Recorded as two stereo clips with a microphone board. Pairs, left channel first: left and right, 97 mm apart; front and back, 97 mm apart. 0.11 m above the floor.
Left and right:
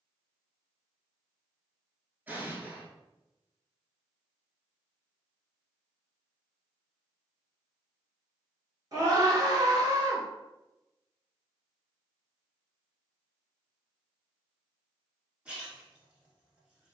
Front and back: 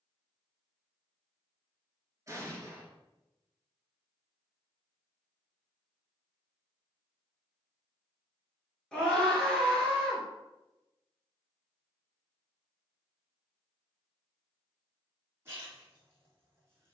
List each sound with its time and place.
2.3 s an explosion: 150° right, 0.9 m
8.9 s a scream: 80° right, 1.4 m
15.4 s a splash: 155° right, 1.8 m